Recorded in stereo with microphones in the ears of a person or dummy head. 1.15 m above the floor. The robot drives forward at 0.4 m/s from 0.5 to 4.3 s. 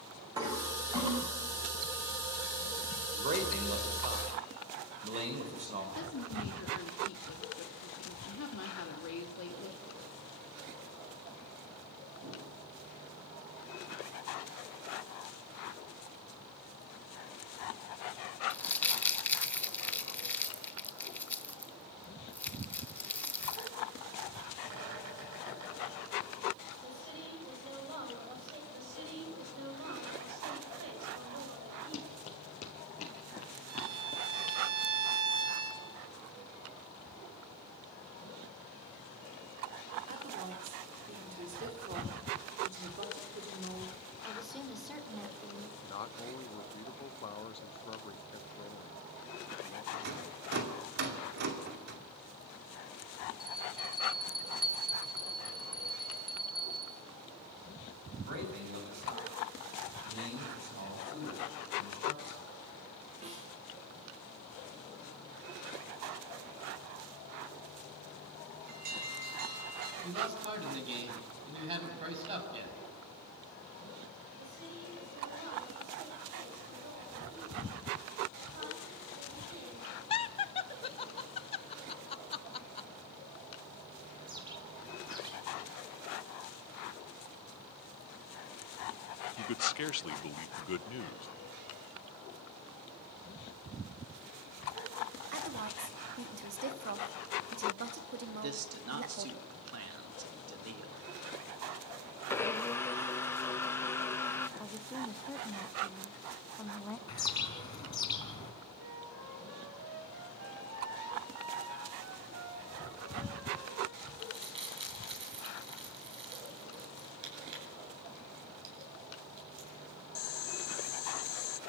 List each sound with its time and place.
0.4 s a toilet flushing: 25° right (ahead or behind), 6.5 m
3.1 s a man speaking: 45° right (ahead or behind), 3.5 m; by 5.8 s 40° right (ahead or behind), 4 m
5.9 s a woman speaking: 75° left (ahead or behind), 1.9 m
12.2 s a whoosh: 70° right (ahead or behind), 8 m
18.5 s crumpling: 10° left (ahead or behind), 1.0 m
24.6 s a bird: 90° right, 9 m
26.8 s a woman speaking: 30° right (ahead or behind), 6.5 m
28.7 s a woman speaking: 75° right (ahead or behind), 5 m
31.9 s running footsteps: 45° left (ahead or behind), 4.5 m; by 34.7 s 40° left (ahead or behind), 6 m
33.7 s a violin: 55° right (ahead or behind), 3.5 m
40.1 s a woman speaking: 45° right (ahead or behind), 4 m
44.2 s a woman speaking: 5° left (ahead or behind), 3.5 m
45.8 s a man speaking: 30° left (ahead or behind), 0.8 m
49.9 s a rattle: 60° right (ahead or behind), 2.5 m
53.4 s a bell: 5° right (ahead or behind), 5 m
58.1 s a man speaking: 60° right (ahead or behind), 6.5 m
63.2 s a snare drum: 40° right (ahead or behind), 3.5 m
68.7 s an alarm: 45° right (ahead or behind), 6.5 m
70.0 s a man speaking: 30° right (ahead or behind), 7.5 m
74.3 s a woman speaking: 50° right (ahead or behind), 8.5 m
80.1 s laughter: 30° left (ahead or behind), 0.7 m
84.2 s a bird: 25° right (ahead or behind), 2 m
89.4 s a man speaking: 70° left (ahead or behind), 0.6 m
95.3 s a woman speaking: 55° right (ahead or behind), 1.4 m
98.3 s a man speaking: 75° right (ahead or behind), 1.9 m
102.3 s a blender: 10° left (ahead or behind), 0.7 m
104.6 s a woman speaking: 5° left (ahead or behind), 0.8 m
107.1 s a bird: 25° left (ahead or behind), 3 m
108.8 s a flute: 75° right (ahead or behind), 4 m
114.2 s crumpling: 30° right (ahead or behind), 2.5 m
117.2 s crushing: 75° right (ahead or behind), 9 m
120.2 s boiling: 70° left (ahead or behind), 0.7 m